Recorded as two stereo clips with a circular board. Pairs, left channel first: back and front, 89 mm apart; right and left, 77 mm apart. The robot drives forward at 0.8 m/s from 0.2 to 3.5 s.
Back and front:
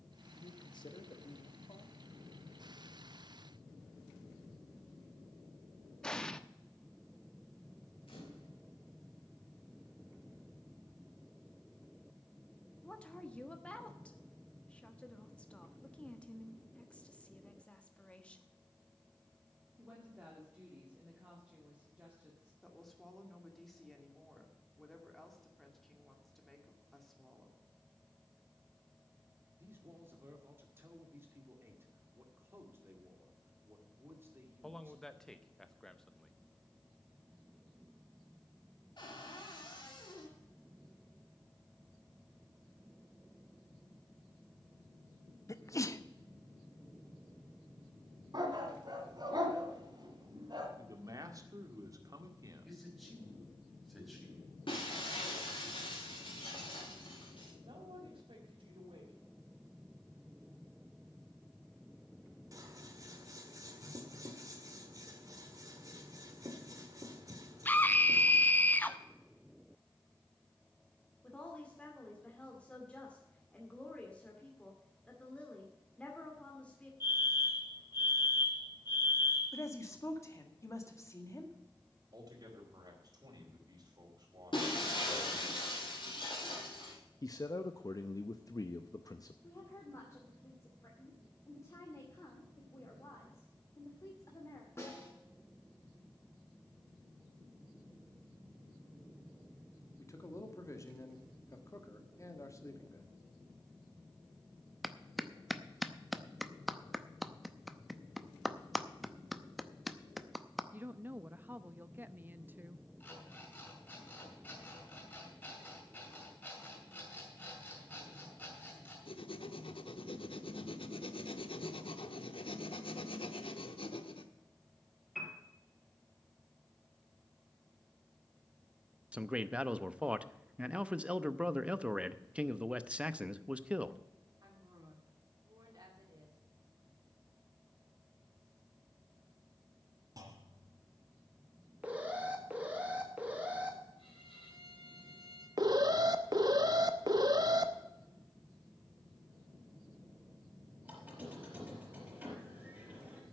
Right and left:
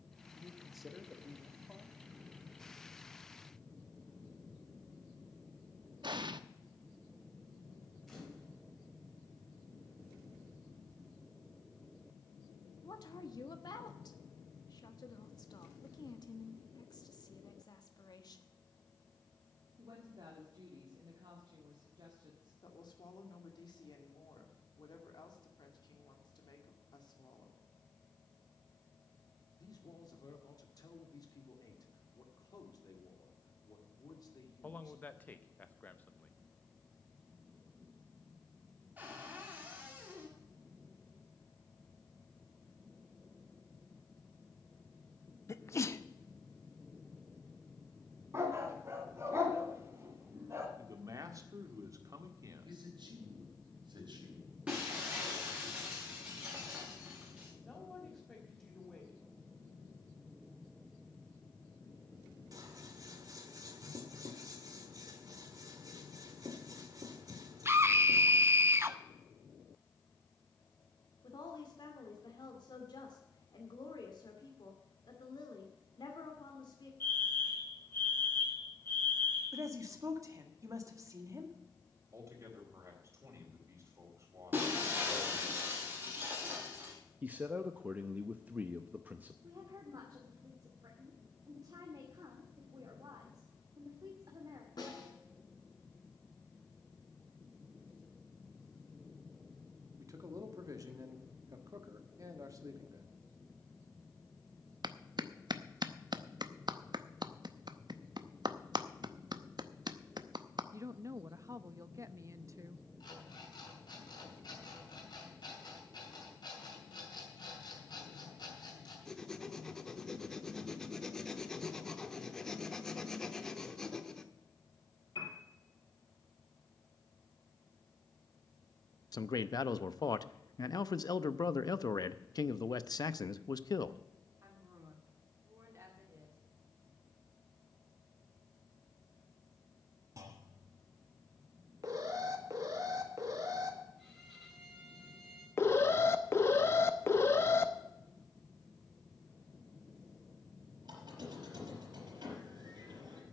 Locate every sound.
0.4 s a man speaking: 175° left, 0.8 m; by 2.0 s straight behind, 1.9 m
6.0 s an explosion: 100° left, 0.6 m
8.1 s a camera shutter: straight behind, 3.5 m
12.8 s a woman speaking: 105° right, 1.4 m
19.8 s a woman speaking: 75° left, 2 m
22.6 s a woman speaking: 95° right, 2.5 m
29.6 s a man speaking: 65° right, 2.5 m
34.6 s a man speaking: 105° right, 0.8 m
39.0 s a cupboard door: 155° left, 2.5 m
45.5 s a sneeze: 135° right, 0.7 m
48.3 s a dog barking: 40° left, 1.9 m
50.8 s a man speaking: 45° left, 1.6 m
52.6 s a man speaking: 90° left, 4 m
54.7 s breaking glass: 165° left, 4 m
57.6 s a man speaking: 10° right, 3 m
62.5 s scissors: 50° left, 1.7 m
67.7 s a scream: 120° left, 0.8 m
71.2 s a woman speaking: 105° right, 1.9 m
77.0 s a fire alarm: 150° right, 3.5 m
79.5 s a woman speaking: 130° left, 1.8 m
82.1 s a man speaking: 45° left, 3 m
84.5 s breaking glass: 155° left, 3.5 m
87.2 s a man speaking: 150° left, 0.6 m
89.4 s a woman speaking: 130° left, 2 m
94.8 s a snare drum: 120° right, 4.5 m
100.0 s a man speaking: 125° left, 1.5 m
104.8 s a clap: 90° left, 0.6 m
110.7 s a woman speaking: 60° left, 0.5 m
113.0 s an alarm clock: 110° right, 5.5 m
119.0 s writing: 170° right, 0.9 m
125.2 s a piano: 90° right, 4 m
129.1 s a man speaking: 75° right, 0.5 m
134.4 s a woman speaking: 40° left, 2.5 m
140.2 s a clunk: 45° left, 1.8 m
141.8 s an alarm: 70° left, 1.7 m
144.0 s a violin: straight behind, 4 m
145.6 s an alarm: 35° right, 0.8 m
150.8 s a squeak: 70° left, 5 m